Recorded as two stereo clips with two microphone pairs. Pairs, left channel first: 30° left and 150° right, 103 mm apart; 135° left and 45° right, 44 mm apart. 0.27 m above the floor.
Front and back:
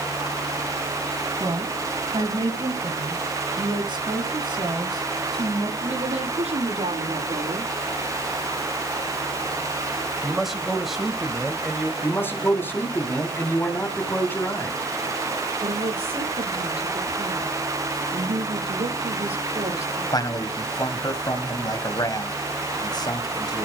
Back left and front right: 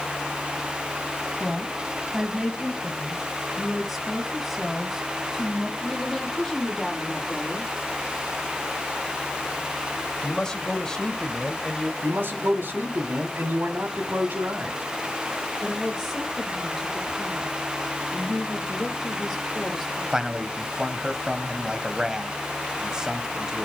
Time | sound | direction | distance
1.4 | a woman speaking | 130° right | 2.5 m
5.8 | a woman speaking | 145° right | 8.5 m
10.2 | a man speaking | 130° left | 0.9 m
12.0 | a man speaking | 35° right | 1.6 m
15.6 | a woman speaking | 135° right | 8 m
20.1 | a man speaking | 20° left | 1.3 m